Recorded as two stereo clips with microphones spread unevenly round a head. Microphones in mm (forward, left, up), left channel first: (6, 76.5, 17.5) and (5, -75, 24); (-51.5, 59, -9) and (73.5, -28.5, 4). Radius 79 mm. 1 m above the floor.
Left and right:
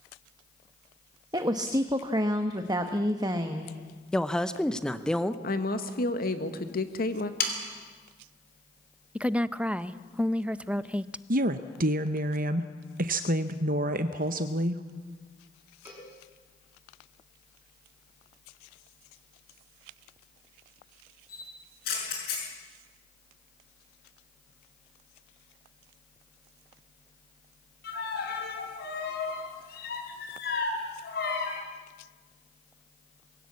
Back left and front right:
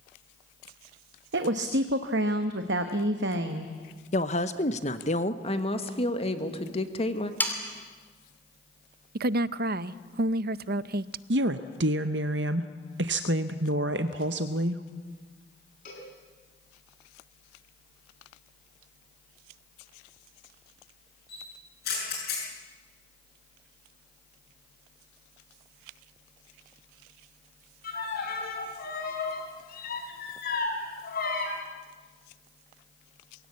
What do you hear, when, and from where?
1.3 s a woman speaking: 25° right, 1.0 m
4.1 s a woman speaking: 170° left, 0.9 m
5.4 s a woman speaking: 100° left, 1.5 m
7.4 s sawing: 65° left, 3 m
9.2 s a woman speaking: 5° right, 0.5 m
11.3 s a woman speaking: 55° right, 0.6 m
15.8 s a cowbell: 170° right, 6.5 m
21.3 s a camera shutter: 120° left, 7 m
27.8 s a violin: 115° left, 4.5 m